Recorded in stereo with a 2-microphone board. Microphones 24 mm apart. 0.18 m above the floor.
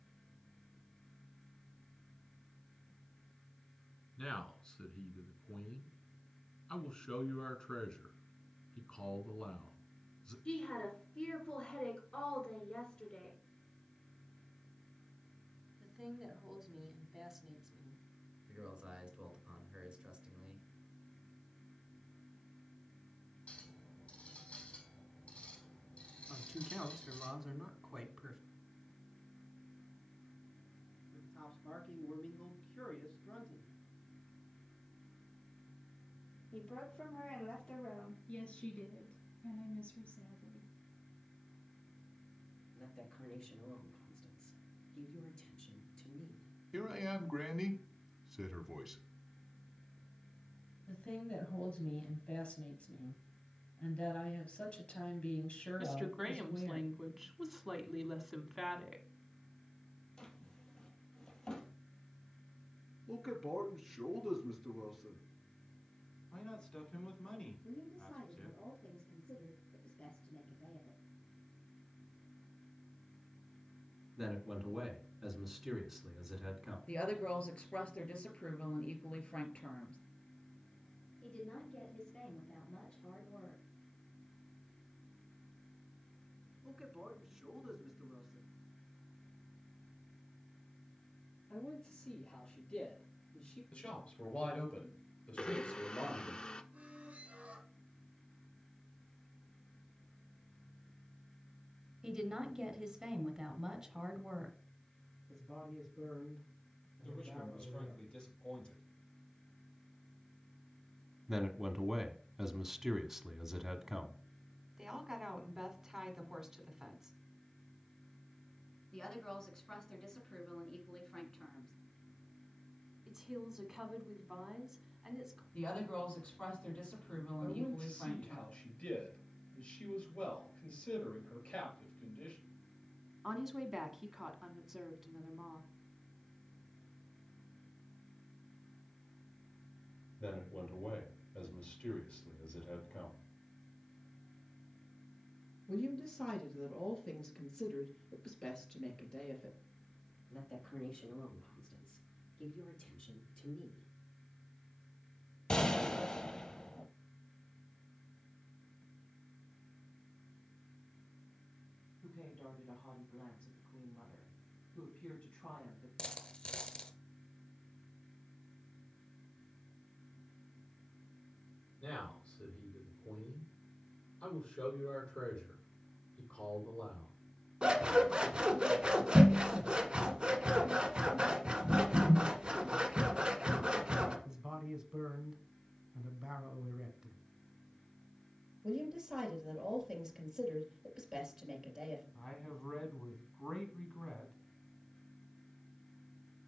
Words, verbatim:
"Now," said he to the Queen, "I will show you our treasure." He called aloud, "He had a fearful headache all day yesterday." "The thing that holds me and fascinates me." The girl's eyes dwelt upon hers trustingly. On two counts, her laws are not quite perfect. With Top's barking were mingled curious grunting. He broke from her and left the room. Yes, she did, and I miss her sadly. Let that carnation alone, Constance. Give your attention to me. "Here I am, Granny," said her voice. "The thing that holds me and fascinates me, and that I have such a time being sure of." Mister Graham's language was slightly less emphatic. "Look at Barton's shoulders, Mister Wilson." "Why not stuff him with money?" William decided that all things considered, it was best to make a day of it. Then it went away, as mysteriously as it had come. The other girls expressed their disapproval in equally frank terms. He did not get his fame without much hard work. "Look at Barton's shoulders, Mister Wilson." I went to see how she did. She... The shops were wide open. The streets were lined. He did not get his fame without much hard work. His body is burned. The Richmond was frankly disappointed. Then it went away, as mysteriously as it had come. They all got out and Beth tied the horse to the fence. The other girls expressed their disapproval in equally frank terms. Its hills are covered with vines, and it's... The other girls expressed their disapproval in equally frank terms. I went to see how she did, and she was well, considering her captive condition. On his way back, he caught unobserved another moth. Then it went away, as mysteriously as it had come. William decided that all things considered, it was best to make a day of it. Let that carnation alone, Constance. Give your attention to me. Fouquet darted a haughty glance at the Queen Mother, who appeared to triumph at... "Now," said he to the Queen, "I will show you our treasure." He called aloud. His body is burned and a barrow erected. William decided that all things considered, it was best to make a day of it. I have read with great regret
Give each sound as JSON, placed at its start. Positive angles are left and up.
{"t": 4.2, "sound": "a man speaking", "side_deg": 40, "distance_m": 1.8}
{"t": 10.4, "sound": "a woman speaking", "side_deg": 60, "distance_m": 2.0}
{"t": 15.8, "sound": "a woman speaking", "side_deg": -15, "distance_m": 1.4}
{"t": 18.5, "sound": "a man speaking", "side_deg": -45, "distance_m": 2.0}
{"t": 23.5, "sound": "a clink", "side_deg": 75, "distance_m": 4.0}
{"t": 26.3, "sound": "a man speaking", "side_deg": -10, "distance_m": 1.1}
{"t": 31.1, "sound": "a man speaking", "side_deg": 45, "distance_m": 2.5}
{"t": 36.5, "sound": "a woman speaking", "side_deg": 65, "distance_m": 4.0}
{"t": 38.3, "sound": "a woman speaking", "side_deg": 60, "distance_m": 3.5}
{"t": 42.7, "sound": "a woman speaking", "side_deg": 45, "distance_m": 3.0}
{"t": 46.7, "sound": "a man speaking", "side_deg": -10, "distance_m": 1.0}
{"t": 50.9, "sound": "a woman speaking", "side_deg": 70, "distance_m": 3.5}
{"t": 55.8, "sound": "a woman speaking", "side_deg": -5, "distance_m": 1.3}
{"t": 60.2, "sound": "a drawer", "side_deg": 40, "distance_m": 1.3}
{"t": 63.1, "sound": "a man speaking", "side_deg": 10, "distance_m": 2.5}
{"t": 66.3, "sound": "a man speaking", "side_deg": 45, "distance_m": 2.0}
{"t": 67.6, "sound": "a woman speaking", "side_deg": 60, "distance_m": 3.5}
{"t": 74.2, "sound": "a man speaking", "side_deg": -5, "distance_m": 2.5}
{"t": 76.9, "sound": "a woman speaking", "side_deg": 55, "distance_m": 3.5}
{"t": 81.2, "sound": "a woman speaking", "side_deg": 55, "distance_m": 3.5}
{"t": 86.6, "sound": "a man speaking", "side_deg": -5, "distance_m": 1.9}
{"t": 91.5, "sound": "a man speaking", "side_deg": 55, "distance_m": 3.5}
{"t": 93.7, "sound": "a man speaking", "side_deg": 65, "distance_m": 3.5}
{"t": 95.4, "sound": "a blender", "side_deg": 45, "distance_m": 0.6}
{"t": 96.7, "sound": "a squeak", "side_deg": -80, "distance_m": 1.7}
{"t": 102.0, "sound": "a woman speaking", "side_deg": -25, "distance_m": 1.6}
{"t": 105.3, "sound": "a man speaking", "side_deg": 15, "distance_m": 3.0}
{"t": 107.0, "sound": "a man speaking", "side_deg": 45, "distance_m": 4.0}
{"t": 111.3, "sound": "a man speaking", "side_deg": -10, "distance_m": 1.1}
{"t": 114.8, "sound": "a woman speaking", "side_deg": -20, "distance_m": 1.6}
{"t": 118.9, "sound": "a woman speaking", "side_deg": 30, "distance_m": 2.0}
{"t": 123.1, "sound": "a woman speaking", "side_deg": -15, "distance_m": 1.4}
{"t": 125.5, "sound": "a woman speaking", "side_deg": 65, "distance_m": 5.5}
{"t": 127.4, "sound": "a man speaking", "side_deg": 65, "distance_m": 4.0}
{"t": 133.2, "sound": "a woman speaking", "side_deg": -10, "distance_m": 1.3}
{"t": 140.2, "sound": "a man speaking", "side_deg": 70, "distance_m": 4.5}
{"t": 145.7, "sound": "a woman speaking", "side_deg": 40, "distance_m": 3.0}
{"t": 150.3, "sound": "a woman speaking", "side_deg": 45, "distance_m": 3.5}
{"t": 155.5, "sound": "a gunshot", "side_deg": 40, "distance_m": 0.8}
{"t": 162.0, "sound": "a woman speaking", "side_deg": 70, "distance_m": 4.0}
{"t": 166.0, "sound": "a dropped coin", "side_deg": 50, "distance_m": 0.8}
{"t": 171.8, "sound": "a man speaking", "side_deg": 70, "distance_m": 5.0}
{"t": 177.6, "sound": "scissors", "side_deg": -40, "distance_m": 1.7}
{"t": 184.2, "sound": "a man speaking", "side_deg": -30, "distance_m": 1.3}
{"t": 188.6, "sound": "a woman speaking", "side_deg": -15, "distance_m": 3.5}
{"t": 192.2, "sound": "a man speaking", "side_deg": 30, "distance_m": 1.9}